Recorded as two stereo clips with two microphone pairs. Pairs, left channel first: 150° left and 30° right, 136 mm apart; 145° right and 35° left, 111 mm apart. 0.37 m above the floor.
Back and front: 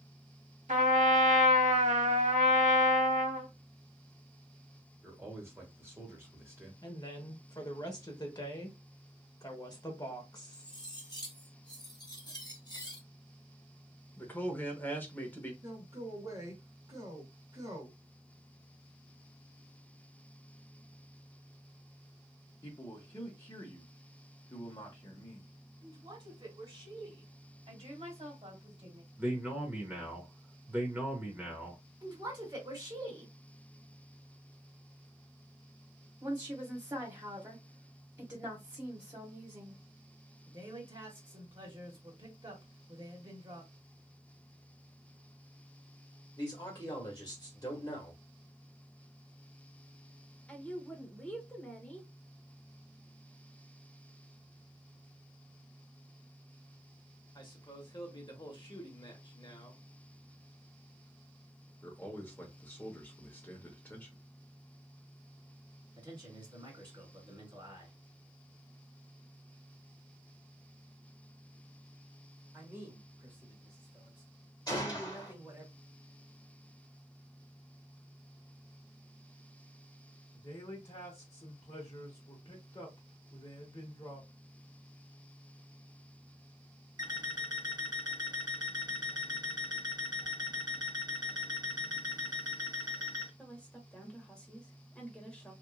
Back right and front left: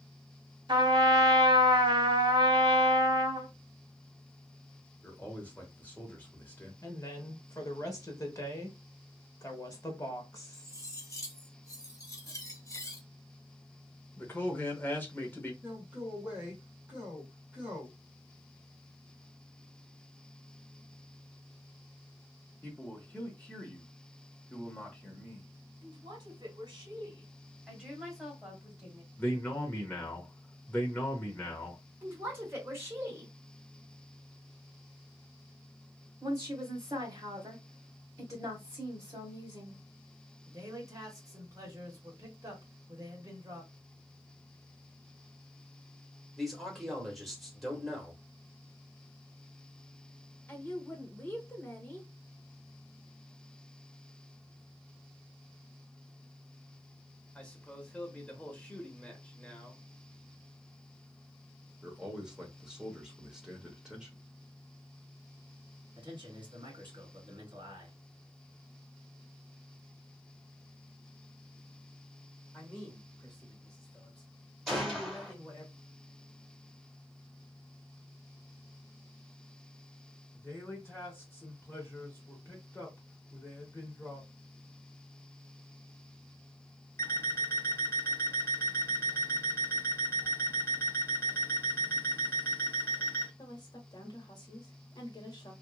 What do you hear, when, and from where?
0.7 s a trumpet: 10° right, 0.7 m
5.0 s a man speaking: 90° right, 1.2 m
6.8 s a woman speaking: 175° right, 0.9 m
10.5 s cutlery clinking: 175° right, 0.7 m
14.2 s a man speaking: 165° right, 0.8 m
15.6 s a man speaking: 30° right, 1.5 m
22.6 s a man speaking: 130° left, 1.0 m
25.8 s a woman speaking: 5° left, 1.9 m
27.7 s a woman speaking: 50° right, 2.0 m
29.2 s a man speaking: 90° right, 0.9 m
32.0 s a woman speaking: 10° right, 1.6 m
36.2 s a woman speaking: 5° left, 1.1 m
40.5 s a man speaking: 5° right, 1.4 m
46.4 s a man speaking: 125° left, 1.3 m
50.5 s a woman speaking: 150° right, 0.8 m
57.4 s a man speaking: 145° left, 1.0 m
61.8 s a man speaking: 110° left, 0.8 m
66.0 s a man speaking: 15° left, 1.8 m
72.5 s a man speaking: 80° right, 1.1 m
74.7 s a gunshot: 125° left, 1.6 m
80.3 s a man speaking: 160° left, 1.2 m
87.0 s an alarm clock: 85° right, 1.3 m
93.4 s a woman speaking: 135° right, 1.3 m